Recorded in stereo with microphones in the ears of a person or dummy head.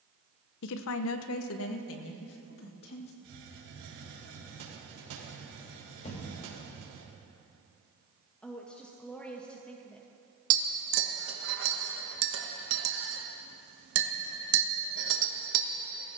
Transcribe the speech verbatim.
He could find no trace of anything, yet he felt an intense Oh, it's just glorious to think of it.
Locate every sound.
0.6 s a woman speaking: 65° left (ahead or behind), 0.6 m
3.2 s a hiss: 75° right (ahead or behind), 3.5 m
6.0 s an explosion: 40° left (ahead or behind), 3 m
8.4 s a woman speaking: 10° left (ahead or behind), 0.9 m
10.5 s tapping: 70° right (ahead or behind), 1.2 m